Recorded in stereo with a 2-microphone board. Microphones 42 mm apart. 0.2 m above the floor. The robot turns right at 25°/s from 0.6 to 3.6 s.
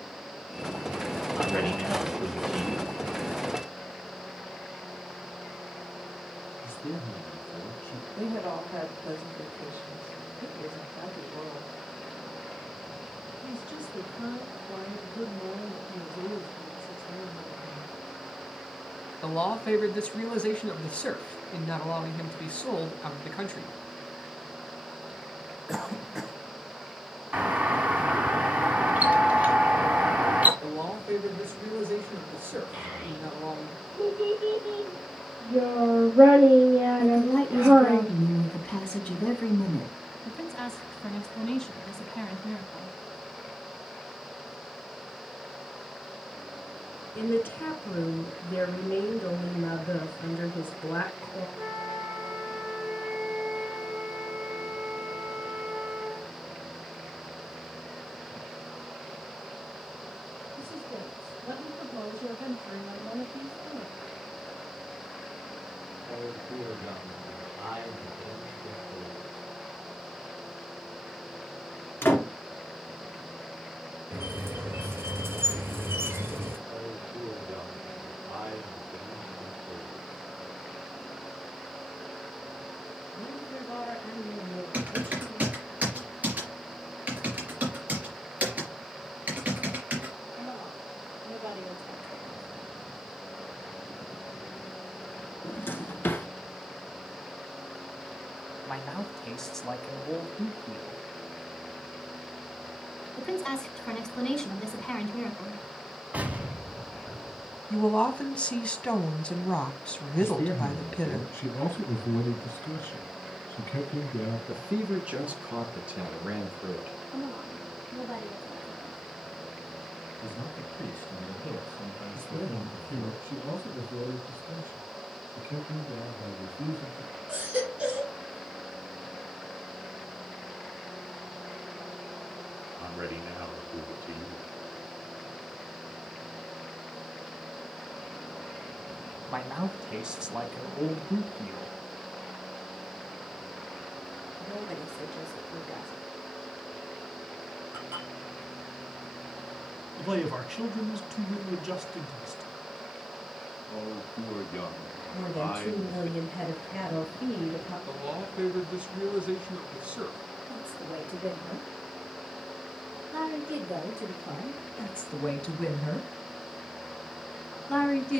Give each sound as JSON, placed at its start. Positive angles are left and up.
{"t": 1.4, "sound": "a man speaking", "azimuth_deg": 145, "distance_m": 3.5}
{"t": 6.6, "sound": "a man speaking", "side_deg": 55, "distance_m": 2.5}
{"t": 8.2, "sound": "a woman speaking", "side_deg": -45, "distance_m": 6.0}
{"t": 13.4, "sound": "a woman speaking", "side_deg": -25, "distance_m": 3.5}
{"t": 19.2, "sound": "a man speaking", "side_deg": 30, "distance_m": 1.1}
{"t": 25.7, "sound": "a cough", "side_deg": -5, "distance_m": 1.0}
{"t": 27.3, "sound": "a doorbell", "side_deg": -35, "distance_m": 1.9}
{"t": 30.6, "sound": "a man speaking", "side_deg": -55, "distance_m": 4.0}
{"t": 32.7, "sound": "a child speaking", "side_deg": -35, "distance_m": 6.5}
{"t": 37.0, "sound": "a woman speaking", "side_deg": 25, "distance_m": 1.8}
{"t": 40.2, "sound": "a woman speaking", "side_deg": 15, "distance_m": 1.2}
{"t": 47.1, "sound": "a woman speaking", "side_deg": 55, "distance_m": 2.5}
{"t": 51.6, "sound": "a flute", "side_deg": -50, "distance_m": 2.0}
{"t": 60.6, "sound": "a woman speaking", "side_deg": -60, "distance_m": 5.5}
{"t": 66.0, "sound": "a man speaking", "side_deg": -50, "distance_m": 2.5}
{"t": 72.0, "sound": "a door slam", "side_deg": 60, "distance_m": 2.0}
{"t": 74.1, "sound": "a squeak", "side_deg": -75, "distance_m": 2.0}
{"t": 76.7, "sound": "a man speaking", "side_deg": -50, "distance_m": 6.5}
{"t": 83.1, "sound": "a woman speaking", "side_deg": 35, "distance_m": 3.5}
{"t": 84.7, "sound": "typing on a keyboard", "side_deg": -40, "distance_m": 4.0}
{"t": 90.4, "sound": "a woman speaking", "side_deg": -45, "distance_m": 5.5}
{"t": 95.4, "sound": "a drawer", "side_deg": 55, "distance_m": 1.0}
{"t": 98.7, "sound": "a man speaking", "side_deg": 10, "distance_m": 1.0}
{"t": 103.2, "sound": "a woman speaking", "side_deg": 20, "distance_m": 1.6}
{"t": 106.1, "sound": "an explosion", "side_deg": -35, "distance_m": 1.4}
{"t": 107.7, "sound": "a woman speaking", "side_deg": 25, "distance_m": 1.1}
{"t": 110.2, "sound": "a man speaking", "side_deg": 65, "distance_m": 2.5}
{"t": 114.5, "sound": "a man speaking", "side_deg": -30, "distance_m": 2.5}
{"t": 117.1, "sound": "a woman speaking", "side_deg": -35, "distance_m": 6.5}
{"t": 120.2, "sound": "a man speaking", "side_deg": 50, "distance_m": 3.0}
{"t": 122.1, "sound": "a man speaking", "side_deg": -60, "distance_m": 4.0}
{"t": 127.3, "sound": "a baby crying", "side_deg": -30, "distance_m": 5.0}
{"t": 132.8, "sound": "a man speaking", "side_deg": -50, "distance_m": 3.0}
{"t": 139.3, "sound": "a man speaking", "side_deg": -20, "distance_m": 1.1}
{"t": 144.4, "sound": "a woman speaking", "side_deg": -5, "distance_m": 3.5}
{"t": 147.7, "sound": "dishes clattering", "side_deg": -60, "distance_m": 5.0}
{"t": 150.0, "sound": "a man speaking", "side_deg": -5, "distance_m": 1.1}
{"t": 153.7, "sound": "a man speaking", "side_deg": 45, "distance_m": 1.6}
{"t": 155.1, "sound": "a woman speaking", "side_deg": 0, "distance_m": 3.5}
{"t": 157.9, "sound": "a man speaking", "side_deg": -25, "distance_m": 1.6}
{"t": 160.5, "sound": "a woman speaking", "side_deg": -35, "distance_m": 5.0}
{"t": 164.8, "sound": "a woman speaking", "side_deg": 20, "distance_m": 2.0}